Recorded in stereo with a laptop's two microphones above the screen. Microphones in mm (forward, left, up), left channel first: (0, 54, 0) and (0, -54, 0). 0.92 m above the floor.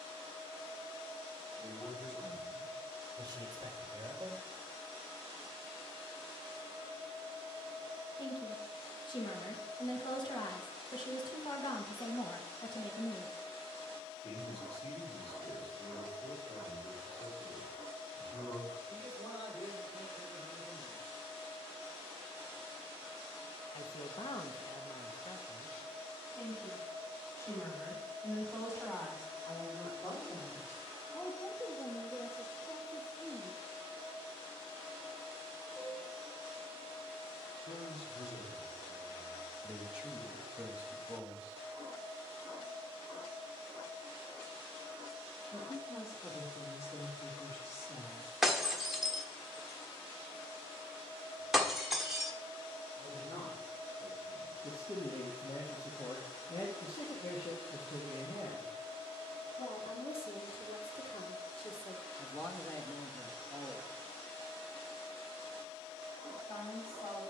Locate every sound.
1.6 s a man speaking: 75° left (ahead or behind), 4 m
3.2 s a man speaking: 40° right (ahead or behind), 1.3 m
8.2 s a woman speaking: 45° left (ahead or behind), 1.3 m
14.2 s a man speaking: 70° left (ahead or behind), 2 m
18.9 s a man speaking: 60° left (ahead or behind), 2.5 m
23.7 s a man speaking: 50° left (ahead or behind), 1.1 m
26.4 s a woman speaking: 25° left (ahead or behind), 3 m
29.4 s a woman speaking: 40° left (ahead or behind), 2 m
31.1 s a woman speaking: 30° left (ahead or behind), 1.4 m
35.8 s a piano: 5° right (ahead or behind), 1.5 m
37.7 s a man speaking: 75° left (ahead or behind), 1.9 m
39.6 s a man speaking: 10° right (ahead or behind), 1.3 m
45.5 s a woman speaking: 30° left (ahead or behind), 2.0 m
48.4 s breaking glass: 5° right (ahead or behind), 1.1 m
53.0 s a man speaking: 70° left (ahead or behind), 2.5 m
54.6 s a man speaking: 60° left (ahead or behind), 1.6 m
59.6 s a woman speaking: 65° left (ahead or behind), 1.8 m
62.2 s a man speaking: 25° left (ahead or behind), 1.0 m
66.3 s a woman speaking: 75° left (ahead or behind), 4.5 m